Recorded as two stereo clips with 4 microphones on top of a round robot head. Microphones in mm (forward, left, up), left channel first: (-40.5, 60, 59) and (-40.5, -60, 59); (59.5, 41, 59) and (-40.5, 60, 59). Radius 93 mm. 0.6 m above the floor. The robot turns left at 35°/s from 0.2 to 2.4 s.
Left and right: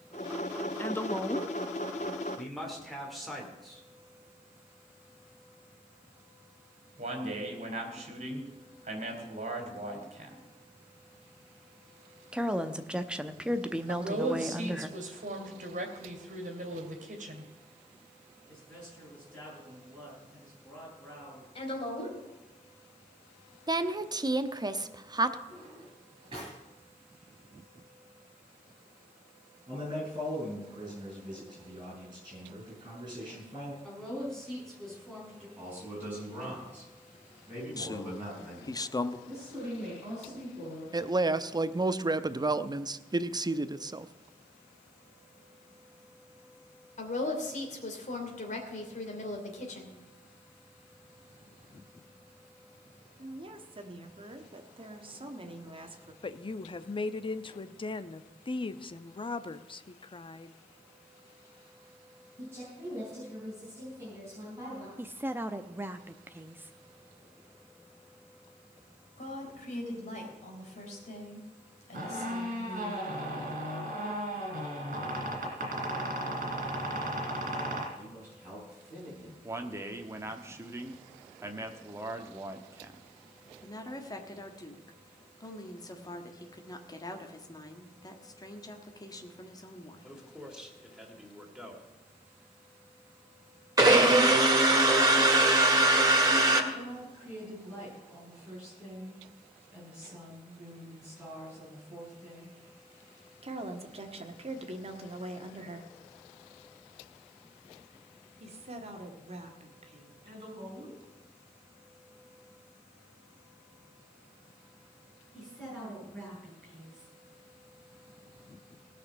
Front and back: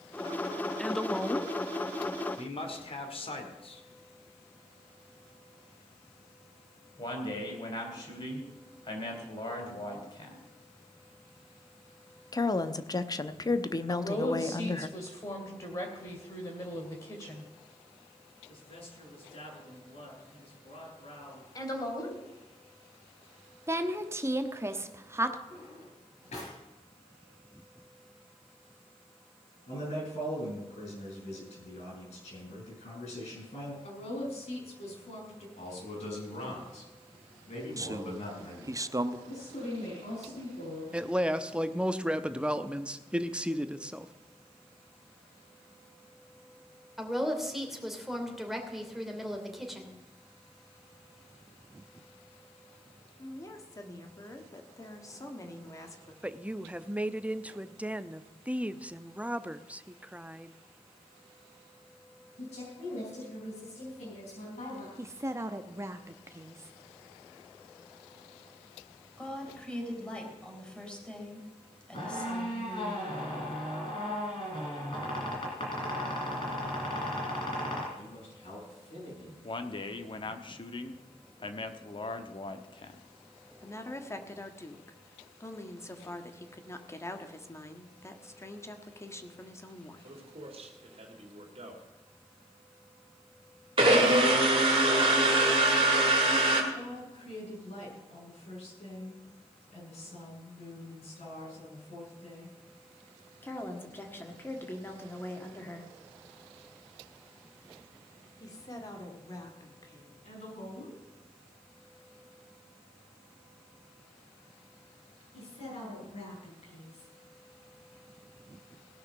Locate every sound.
0.8 s a woman speaking: 65° left, 0.9 m; by 1.6 s 40° left, 0.9 m
2.4 s a man speaking: straight ahead, 2.5 m
7.0 s a man speaking: 60° right, 3 m
12.3 s a woman speaking: 15° right, 0.7 m
13.9 s a woman speaking: 70° right, 2.5 m
18.5 s a man speaking: 10° left, 6.5 m
21.6 s a woman speaking: 40° left, 3.5 m
23.7 s a woman speaking: 135° right, 1.0 m
25.5 s a drawer: 30° right, 7 m
29.7 s a man speaking: 30° right, 8.5 m
33.8 s a woman speaking: 5° left, 5 m
35.6 s a man speaking: 15° right, 6.5 m
37.8 s a man speaking: 130° left, 0.8 m
39.3 s a woman speaking: 30° right, 5 m
40.9 s a man speaking: 115° right, 0.6 m
47.0 s a woman speaking: 80° left, 3 m
53.2 s a woman speaking: 60° right, 1.4 m
56.2 s a woman speaking: 95° left, 0.7 m
62.4 s a woman speaking: 20° right, 4.5 m
65.0 s a woman speaking: 150° right, 0.6 m
69.2 s a woman speaking: 70° left, 4 m
71.9 s a squeak: 65° right, 2.5 m
78.0 s a man speaking: 15° right, 7.5 m
79.4 s a man speaking: 25° right, 1.2 m
83.6 s a woman speaking: 40° left, 1.5 m
90.0 s a man speaking: 175° right, 2.5 m
93.8 s a blender: 150° right, 2 m
96.7 s a woman speaking: 10° right, 8 m
103.4 s a woman speaking: 75° right, 1.4 m
108.4 s a woman speaking: 65° right, 1.9 m
110.2 s a woman speaking: 30° right, 7 m
115.3 s a woman speaking: 5° right, 8 m